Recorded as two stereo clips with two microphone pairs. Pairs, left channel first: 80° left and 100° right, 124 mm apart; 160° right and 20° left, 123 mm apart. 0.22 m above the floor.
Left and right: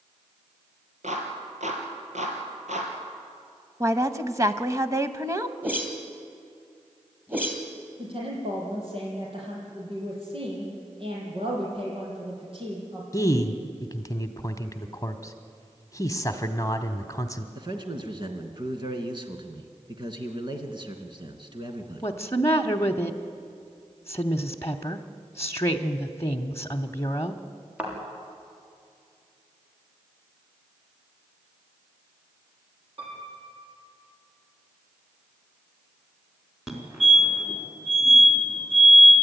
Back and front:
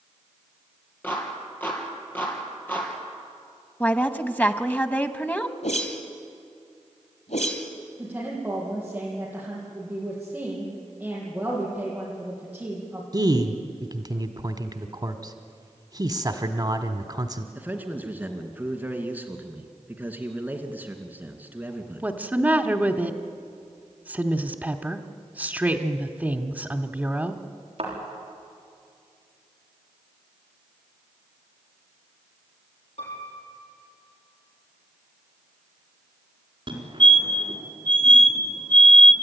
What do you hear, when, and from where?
1.0 s a clap: 85° right, 4 m
3.8 s a woman speaking: 100° right, 1.0 m
5.6 s a whoosh: 175° right, 3 m
8.0 s a woman speaking: 60° right, 8.5 m
13.1 s a man speaking: 40° left, 1.2 m
17.6 s a man speaking: 55° right, 2.5 m
22.0 s a woman speaking: 70° left, 1.0 m
27.8 s a thud: 20° right, 8.5 m
33.0 s a piano: 140° right, 8 m
36.7 s a fire alarm: 15° right, 4.5 m